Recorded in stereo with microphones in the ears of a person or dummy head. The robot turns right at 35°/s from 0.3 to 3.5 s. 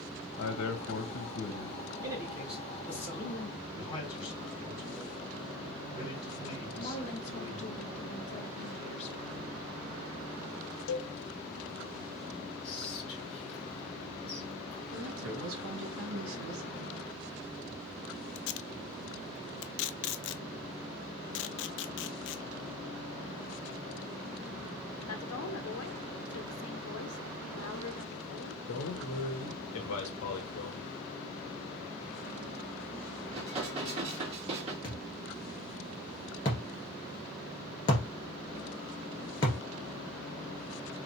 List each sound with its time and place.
0.4 s a man speaking: 90° left, 0.9 m; by 1.8 s 140° left, 0.9 m
2.0 s a man speaking: 20° right, 2.5 m; by 3.6 s 30° left, 2.5 m
3.8 s a man speaking: 20° left (ahead or behind), 3 m
6.8 s a woman speaking: 40° left (ahead or behind), 1.1 m
10.9 s a cowbell: 65° left (ahead or behind), 0.6 m
12.6 s whispering: 30° left (ahead or behind), 2.5 m
14.9 s a woman speaking: 75° right (ahead or behind), 1.5 m
18.4 s tape being pulled: 55° left (ahead or behind), 0.5 m
25.0 s a woman speaking: 80° left, 1.0 m
28.7 s a man speaking: 80° left, 1.2 m
33.3 s dishes clattering: 35° right (ahead or behind), 1.9 m
34.8 s a thud: 20° left (ahead or behind), 2 m